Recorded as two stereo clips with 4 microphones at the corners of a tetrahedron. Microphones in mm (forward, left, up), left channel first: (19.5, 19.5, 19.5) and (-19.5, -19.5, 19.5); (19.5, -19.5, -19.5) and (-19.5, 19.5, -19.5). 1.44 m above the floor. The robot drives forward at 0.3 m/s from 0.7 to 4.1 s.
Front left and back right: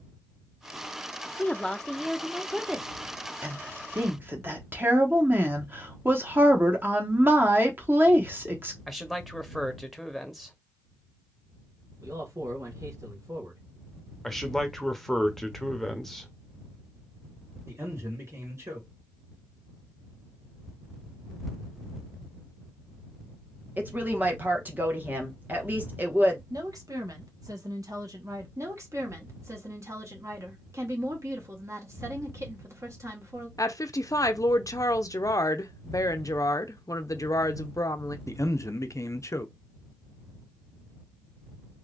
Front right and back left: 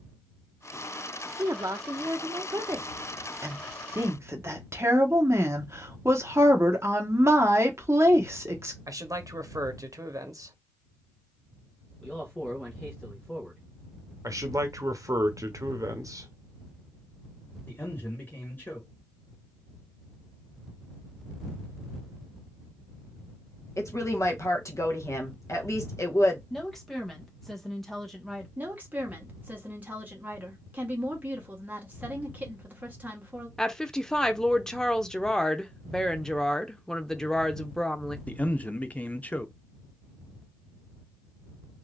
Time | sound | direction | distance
1.4 | a woman speaking | 115° left | 0.6 m
3.4 | a woman speaking | 175° left | 1.0 m
8.9 | a man speaking | 140° left | 0.9 m
12.0 | a man speaking | 120° right | 1.1 m
14.2 | a man speaking | 130° left | 0.7 m
17.7 | a man speaking | 100° right | 1.7 m
23.8 | a woman speaking | 75° right | 1.3 m
26.5 | a woman speaking | 130° right | 1.4 m
28.6 | a woman speaking | 165° right | 1.5 m
33.6 | a woman speaking | 35° left | 0.6 m
38.3 | a man speaking | 20° left | 0.7 m